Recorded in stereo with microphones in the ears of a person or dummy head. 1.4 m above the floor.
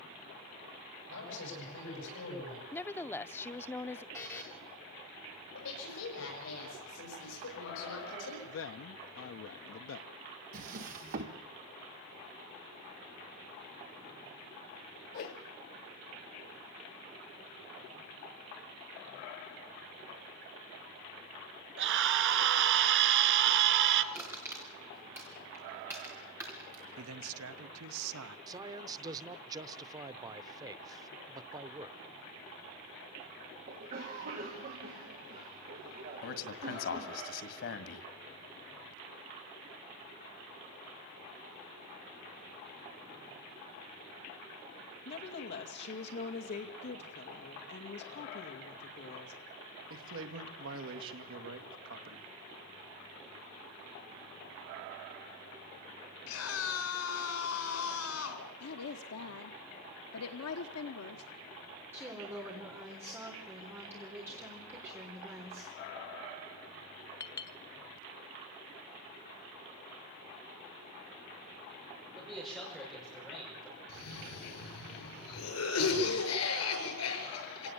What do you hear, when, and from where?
1.1 s a man speaking: 70° left (ahead or behind), 10 m
2.7 s a woman speaking: 10° left (ahead or behind), 0.5 m
4.1 s a buzzer: 15° left (ahead or behind), 1.1 m
5.5 s a woman speaking: 80° left, 6 m
8.4 s a man speaking: 65° left (ahead or behind), 0.6 m
10.5 s a drawer: 45° right (ahead or behind), 1.7 m
15.1 s a whoosh: 40° left (ahead or behind), 1.3 m
21.8 s a scream: 65° right (ahead or behind), 2 m
24.1 s crushing: 10° right (ahead or behind), 4 m
27.0 s a man speaking: 80° right, 0.9 m
28.5 s a man speaking: 20° right (ahead or behind), 0.7 m
33.7 s a cough: 45° right (ahead or behind), 2 m
36.2 s a man speaking: 70° left (ahead or behind), 1.7 m
45.0 s a woman speaking: 50° left (ahead or behind), 2.5 m
49.9 s a man speaking: 65° right (ahead or behind), 2 m
56.3 s a scream: 90° left, 5 m
58.6 s a woman speaking: 75° left (ahead or behind), 1.2 m
61.9 s a woman speaking: 15° right (ahead or behind), 4 m
67.2 s a clink: 20° left (ahead or behind), 0.6 m
72.2 s a man speaking: 5° right (ahead or behind), 5.5 m
73.9 s a cough: 85° left, 6.5 m